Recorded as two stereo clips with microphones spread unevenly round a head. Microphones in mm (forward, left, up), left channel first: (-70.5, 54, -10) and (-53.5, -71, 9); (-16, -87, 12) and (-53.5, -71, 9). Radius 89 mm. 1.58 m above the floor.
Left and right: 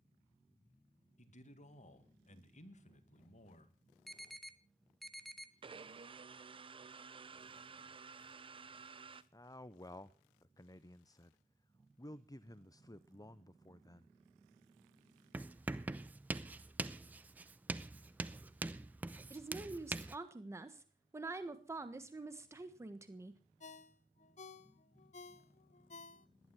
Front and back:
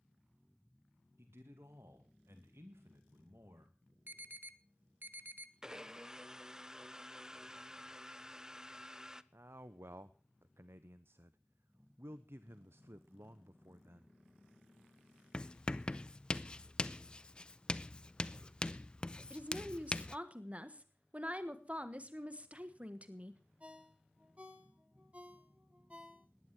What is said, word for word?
He did it all, and infinitely more. Ah, well, the Canadian said. We'll give him the slip long before then. It is no use talking thus. When I am a fawn, this room is stifling to me.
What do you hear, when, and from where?
1.2 s a man speaking: 120° left, 2 m
4.1 s an alarm: 175° right, 1.2 m
5.6 s a blender: 125° right, 1.0 m
9.3 s a man speaking: 160° left, 0.6 m
15.3 s writing: 35° right, 0.6 m
19.3 s a woman speaking: 150° right, 1.5 m
23.6 s a ringtone: 85° left, 0.9 m